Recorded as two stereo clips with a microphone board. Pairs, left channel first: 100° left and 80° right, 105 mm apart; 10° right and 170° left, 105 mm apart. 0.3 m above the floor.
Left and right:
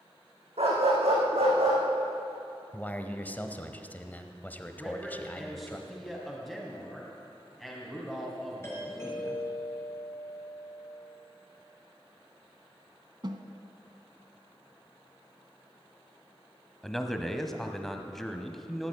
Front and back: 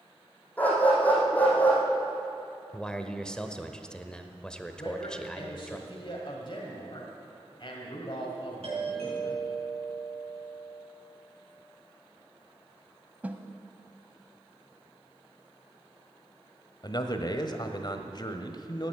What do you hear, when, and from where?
0.6 s a dog barking: 85° right, 4 m
2.7 s a man speaking: 60° left, 1.0 m
4.8 s a man speaking: 15° left, 2.5 m
8.6 s a doorbell: 165° left, 5.5 m
13.2 s a snare drum: 115° right, 1.0 m
16.8 s a man speaking: 15° left, 1.2 m